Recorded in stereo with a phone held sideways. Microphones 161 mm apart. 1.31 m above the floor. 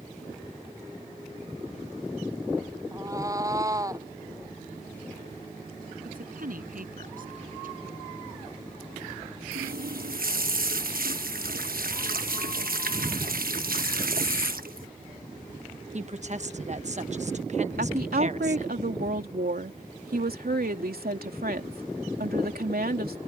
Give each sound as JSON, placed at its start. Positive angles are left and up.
{"t": 2.9, "sound": "a cat meowing", "side_deg": -20}
{"t": 6.0, "sound": "a woman speaking", "side_deg": -65}
{"t": 9.5, "sound": "a running tap", "side_deg": -75}
{"t": 15.9, "sound": "a woman speaking", "side_deg": -50}
{"t": 17.8, "sound": "a woman speaking", "side_deg": -85}